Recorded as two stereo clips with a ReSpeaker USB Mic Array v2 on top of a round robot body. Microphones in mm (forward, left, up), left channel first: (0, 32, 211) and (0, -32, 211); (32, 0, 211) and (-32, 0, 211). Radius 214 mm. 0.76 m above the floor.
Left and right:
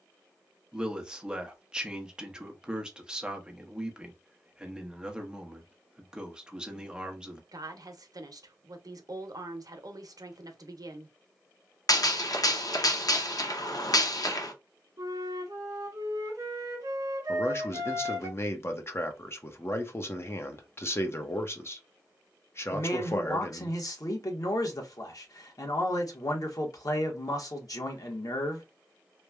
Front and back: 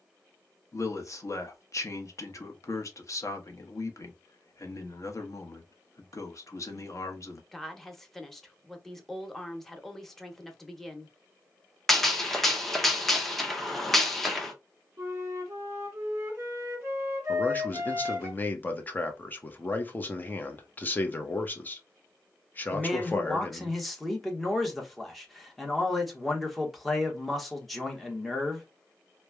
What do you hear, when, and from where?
0.7 s a man speaking: 15° right, 1.0 m
7.5 s a woman speaking: 85° right, 0.9 m
11.9 s a gunshot: 90° left, 0.9 m
15.0 s a flute: 120° right, 0.7 m
17.3 s a man speaking: 55° left, 0.9 m
22.7 s a man speaking: 90° left, 1.2 m